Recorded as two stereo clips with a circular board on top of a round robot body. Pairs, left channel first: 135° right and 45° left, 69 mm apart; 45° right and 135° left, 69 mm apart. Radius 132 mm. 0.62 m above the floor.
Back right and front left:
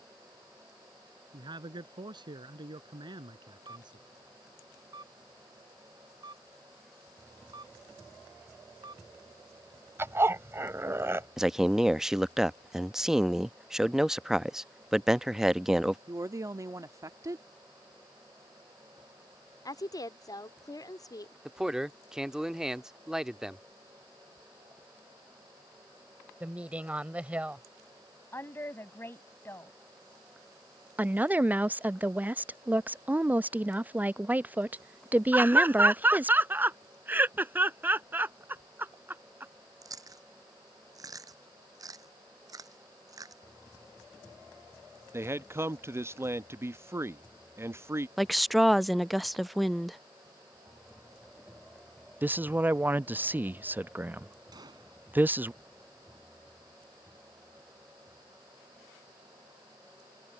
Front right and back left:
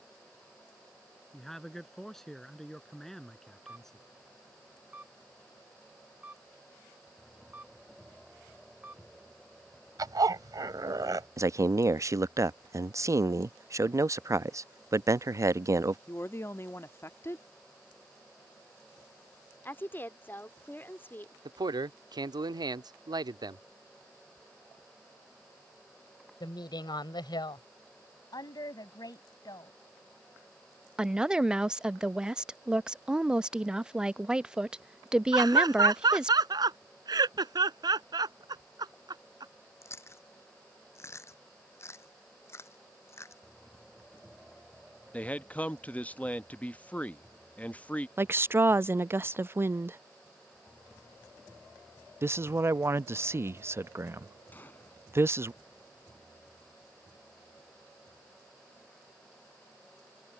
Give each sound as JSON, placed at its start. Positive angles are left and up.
{"t": 1.3, "sound": "a man speaking", "azimuth_deg": 40}
{"t": 3.7, "sound": "a camera shutter", "azimuth_deg": 70}
{"t": 10.0, "sound": "a zipper", "azimuth_deg": 100}
{"t": 11.4, "sound": "a man speaking", "azimuth_deg": 125}
{"t": 16.1, "sound": "a woman speaking", "azimuth_deg": 5}
{"t": 19.6, "sound": "a woman speaking", "azimuth_deg": -105}
{"t": 21.4, "sound": "a man speaking", "azimuth_deg": 125}
{"t": 26.4, "sound": "a woman speaking", "azimuth_deg": -25}
{"t": 28.3, "sound": "a woman speaking", "azimuth_deg": -75}
{"t": 31.0, "sound": "a woman speaking", "azimuth_deg": 75}
{"t": 35.3, "sound": "laughter", "azimuth_deg": 110}
{"t": 39.8, "sound": "chewing", "azimuth_deg": 10}
{"t": 45.1, "sound": "a man speaking", "azimuth_deg": 15}
{"t": 48.2, "sound": "a woman speaking", "azimuth_deg": 135}
{"t": 52.2, "sound": "a man speaking", "azimuth_deg": 100}
{"t": 54.5, "sound": "a gunshot", "azimuth_deg": 20}